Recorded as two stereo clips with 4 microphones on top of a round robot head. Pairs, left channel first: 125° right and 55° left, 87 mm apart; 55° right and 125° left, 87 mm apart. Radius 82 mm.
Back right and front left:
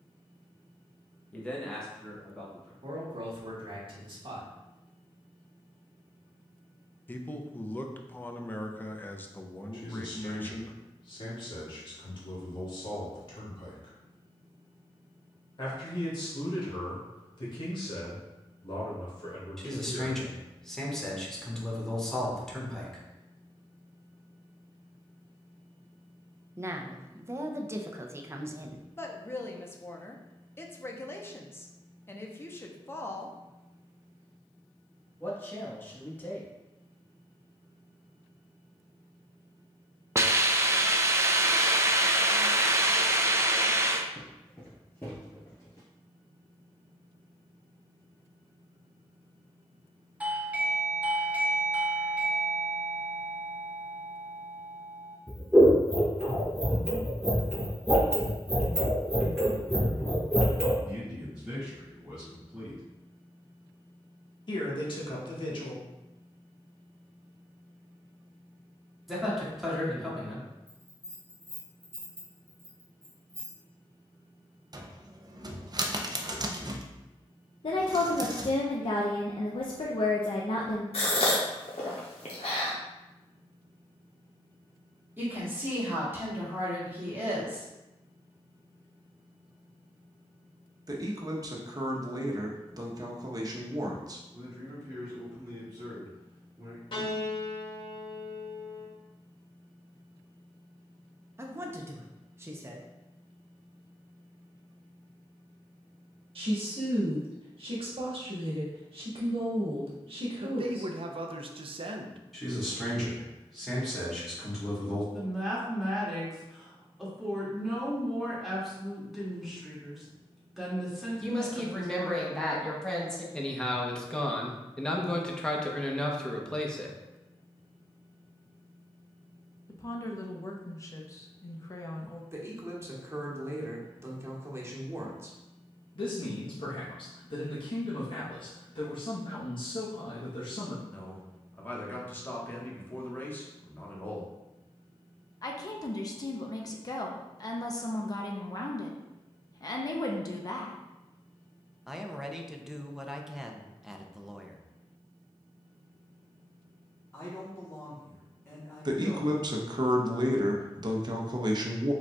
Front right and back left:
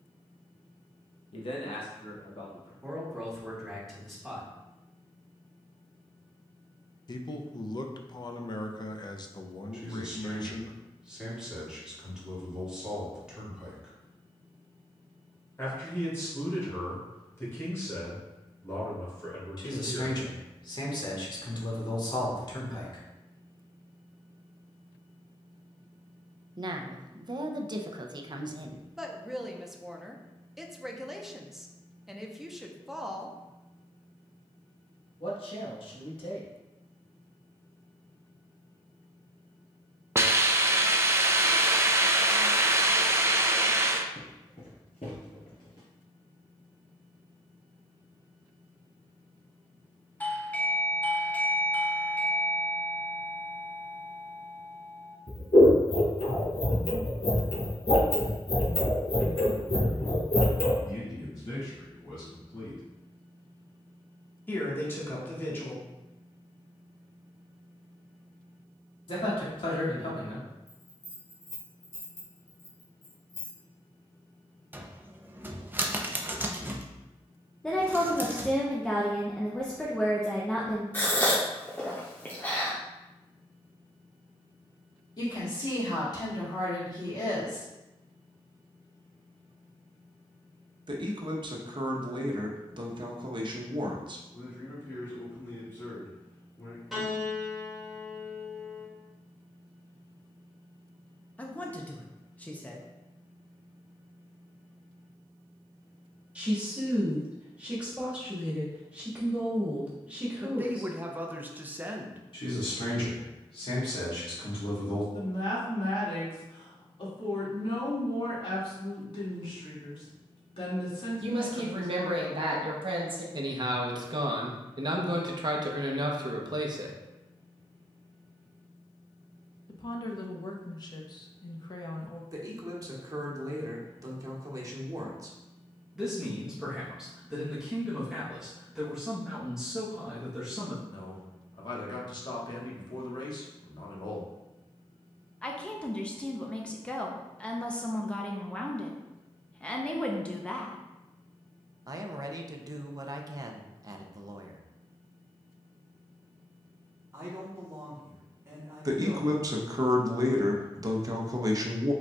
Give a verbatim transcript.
He then asked her about the pectoral growth were dragged to the spot. People who looked upon America as the one great nation. Sam said she's come to live with old Saul at the turnpike. After he had saluted her, the king said, loud enough for Edward to hear. She's a stranger. Sam said she's come to live with old Saul at the turnpike. Now, there the difficulty comes in. But really, Miss Warner, it's regulations. And if you should fall... What channel should we take? Here they took up the vigil. It's a pleasure in helping them. Then I told him of Doom and Gaudian and the whispered words I had not been... You can see how tender-hearted he is. The eclipse occurred later than calculation warrants. The dream appears openly observed. When... I want to do it, she said. She soothed, she expostulated, she condoled, she coaxed. They would have others to send. She's a stranger. Sam said she's come to live with old... The mathematics afford no more absolute demonstrators than the sense... You must keep remembering that, your friends... Anyhow, it's gone, and I'm going to try to earn enough to replace it. To ponder little workmanships in crayon... The eclipse occurred later than calculation warrants. This means, perhaps, that in the kingdom of Atlas, there were some mountains so high that their summit... No, I've either got to stop Andy before the race, or not at all. I can't understand what makes it go, unless someone got in around it. And they wouldn't do that. I am ready to do what I can, added the lawyer. I don't belong here, and I... The eclipse occurred later than calculation warrants.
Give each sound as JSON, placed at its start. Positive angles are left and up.
{"t": 1.3, "sound": "a man speaking", "azimuth_deg": -55, "distance_m": 0.7}
{"t": 2.8, "sound": "a man speaking", "azimuth_deg": 35, "distance_m": 1.9}
{"t": 7.1, "sound": "a man speaking", "azimuth_deg": -65, "distance_m": 0.6}
{"t": 9.7, "sound": "a man speaking", "azimuth_deg": -155, "distance_m": 2.0}
{"t": 15.6, "sound": "a man speaking", "azimuth_deg": -110, "distance_m": 1.8}
{"t": 19.6, "sound": "a man speaking", "azimuth_deg": -45, "distance_m": 1.4}
{"t": 26.6, "sound": "a woman speaking", "azimuth_deg": 105, "distance_m": 0.6}
{"t": 29.0, "sound": "a woman speaking", "azimuth_deg": -150, "distance_m": 0.7}
{"t": 35.2, "sound": "a man speaking", "azimuth_deg": -60, "distance_m": 1.3}
{"t": 40.1, "sound": "a hiss", "azimuth_deg": 85, "distance_m": 0.5}
{"t": 44.1, "sound": "footsteps", "azimuth_deg": -50, "distance_m": 1.5}
{"t": 50.2, "sound": "a doorbell", "azimuth_deg": 0, "distance_m": 0.6}
{"t": 55.3, "sound": "scissors", "azimuth_deg": -30, "distance_m": 1.5}
{"t": 60.8, "sound": "a man speaking", "azimuth_deg": -25, "distance_m": 1.8}
{"t": 64.5, "sound": "a man speaking", "azimuth_deg": -115, "distance_m": 1.4}
{"t": 69.1, "sound": "a man speaking", "azimuth_deg": -35, "distance_m": 1.9}
{"t": 70.7, "sound": "a bell", "azimuth_deg": -5, "distance_m": 1.6}
{"t": 74.7, "sound": "a cupboard door", "azimuth_deg": 65, "distance_m": 0.6}
{"t": 77.6, "sound": "a woman speaking", "azimuth_deg": -135, "distance_m": 0.6}
{"t": 80.9, "sound": "a gasp", "azimuth_deg": -120, "distance_m": 0.6}
{"t": 85.2, "sound": "a woman speaking", "azimuth_deg": -15, "distance_m": 2.0}
{"t": 90.9, "sound": "a man speaking", "azimuth_deg": 100, "distance_m": 0.9}
{"t": 94.3, "sound": "a man speaking", "azimuth_deg": 5, "distance_m": 2.0}
{"t": 96.9, "sound": "a piano", "azimuth_deg": -145, "distance_m": 2.0}
{"t": 101.4, "sound": "a man speaking", "azimuth_deg": 10, "distance_m": 0.7}
{"t": 106.3, "sound": "a woman speaking", "azimuth_deg": 50, "distance_m": 1.6}
{"t": 110.4, "sound": "a man speaking", "azimuth_deg": 55, "distance_m": 0.6}
{"t": 112.3, "sound": "a man speaking", "azimuth_deg": -35, "distance_m": 2.0}
{"t": 115.1, "sound": "a woman speaking", "azimuth_deg": -35, "distance_m": 2.0}
{"t": 121.2, "sound": "a woman speaking", "azimuth_deg": 150, "distance_m": 1.1}
{"t": 123.3, "sound": "a man speaking", "azimuth_deg": 155, "distance_m": 0.9}
{"t": 129.7, "sound": "a woman speaking", "azimuth_deg": -80, "distance_m": 0.8}
{"t": 132.3, "sound": "a man speaking", "azimuth_deg": 100, "distance_m": 1.2}
{"t": 135.9, "sound": "a man speaking", "azimuth_deg": -150, "distance_m": 1.0}
{"t": 140.9, "sound": "a man speaking", "azimuth_deg": -65, "distance_m": 1.1}
{"t": 145.4, "sound": "a woman speaking", "azimuth_deg": -125, "distance_m": 0.6}
{"t": 151.9, "sound": "a man speaking", "azimuth_deg": 135, "distance_m": 0.6}
{"t": 157.1, "sound": "a man speaking", "azimuth_deg": 180, "distance_m": 1.2}
{"t": 158.8, "sound": "a man speaking", "azimuth_deg": 85, "distance_m": 0.8}